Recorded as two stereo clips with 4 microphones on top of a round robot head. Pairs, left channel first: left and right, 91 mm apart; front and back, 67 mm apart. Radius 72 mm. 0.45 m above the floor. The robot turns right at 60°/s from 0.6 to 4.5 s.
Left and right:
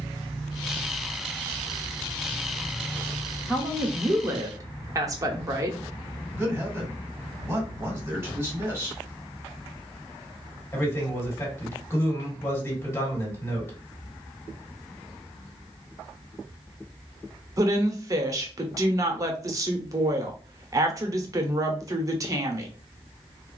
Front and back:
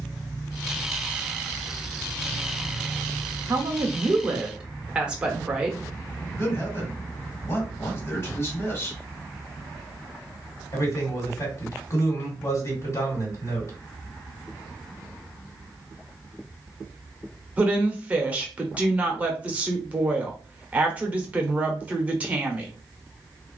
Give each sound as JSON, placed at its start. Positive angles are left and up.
{"t": 3.5, "sound": "a woman speaking", "azimuth_deg": -170, "distance_m": 0.8}
{"t": 6.3, "sound": "a man speaking", "azimuth_deg": -35, "distance_m": 1.9}
{"t": 10.7, "sound": "a man speaking", "azimuth_deg": 30, "distance_m": 1.9}
{"t": 17.6, "sound": "a woman speaking", "azimuth_deg": -115, "distance_m": 0.9}